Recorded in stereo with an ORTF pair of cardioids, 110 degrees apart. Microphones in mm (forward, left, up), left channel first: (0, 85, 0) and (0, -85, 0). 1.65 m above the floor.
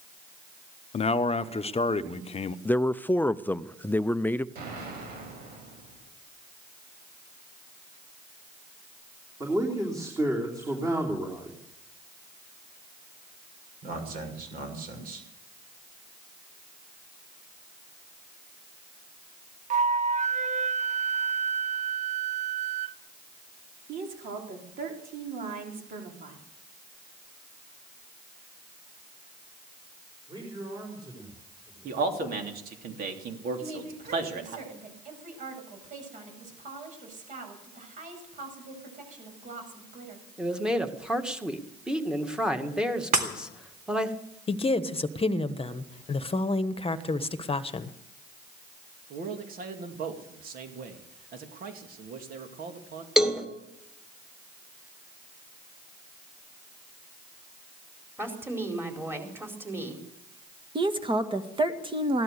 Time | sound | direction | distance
0.9 | a man speaking | 40° left | 0.9 m
2.6 | a man speaking | 10° left | 0.6 m
4.5 | an explosion | 65° right | 8 m
9.4 | a man speaking | 20° right | 3.5 m
13.8 | a man speaking | 65° right | 6.5 m
19.7 | a flute | 45° right | 0.5 m
23.9 | a woman speaking | 60° right | 4.5 m
30.3 | a man speaking | 30° right | 6 m
31.9 | a man speaking | 65° right | 3 m
33.6 | a woman speaking | 50° right | 7.5 m
40.4 | a man speaking | 5° right | 1.9 m
43.1 | breaking glass | 60° right | 3.5 m
44.5 | a woman speaking | 35° left | 1.1 m
49.1 | a man speaking | 60° right | 3 m
53.2 | a cowbell | 5° right | 2.0 m
58.2 | a woman speaking | 15° right | 4.5 m
60.8 | a woman speaking | 30° right | 1.8 m